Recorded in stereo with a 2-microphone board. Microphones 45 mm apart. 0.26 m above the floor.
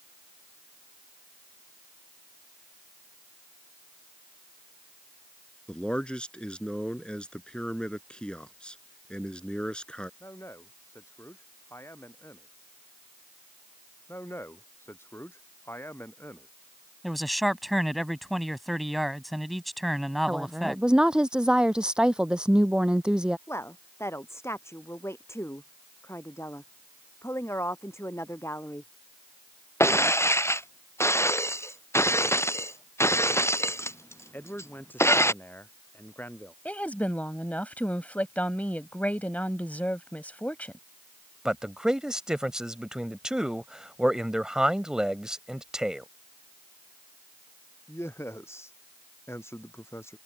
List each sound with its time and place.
5.7 s a man speaking: 25° left (ahead or behind)
10.2 s a man speaking: 85° left
14.1 s a man speaking: 65° left (ahead or behind)
17.0 s a man speaking: centre (ahead or behind)
20.3 s a woman speaking: 15° right (ahead or behind)
23.5 s a woman speaking: 80° left
29.8 s breaking glass: 85° left
34.3 s a man speaking: 50° left (ahead or behind)
36.6 s a woman speaking: 35° left (ahead or behind)
41.5 s a man speaking: 15° right (ahead or behind)
47.9 s a man speaking: 75° left (ahead or behind)